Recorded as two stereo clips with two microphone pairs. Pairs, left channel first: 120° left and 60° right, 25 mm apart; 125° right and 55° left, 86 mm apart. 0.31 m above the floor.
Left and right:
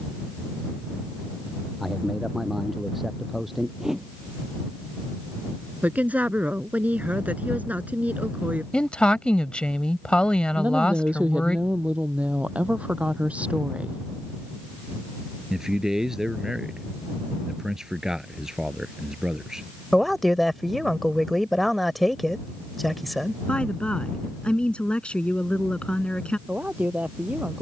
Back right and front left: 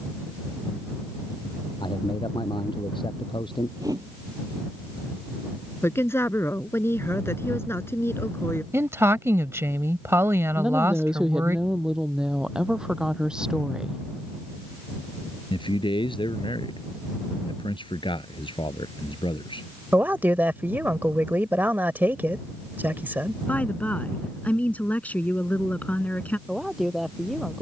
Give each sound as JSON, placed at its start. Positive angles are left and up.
{"t": 1.8, "sound": "a man speaking", "azimuth_deg": -145}
{"t": 3.8, "sound": "a whoosh", "azimuth_deg": 10}
{"t": 5.8, "sound": "a woman speaking", "azimuth_deg": -65}
{"t": 8.7, "sound": "a woman speaking", "azimuth_deg": 95}
{"t": 10.6, "sound": "a woman speaking", "azimuth_deg": -30}
{"t": 15.5, "sound": "a man speaking", "azimuth_deg": -135}
{"t": 19.9, "sound": "a man speaking", "azimuth_deg": 30}
{"t": 23.5, "sound": "a woman speaking", "azimuth_deg": 160}
{"t": 26.5, "sound": "a man speaking", "azimuth_deg": -35}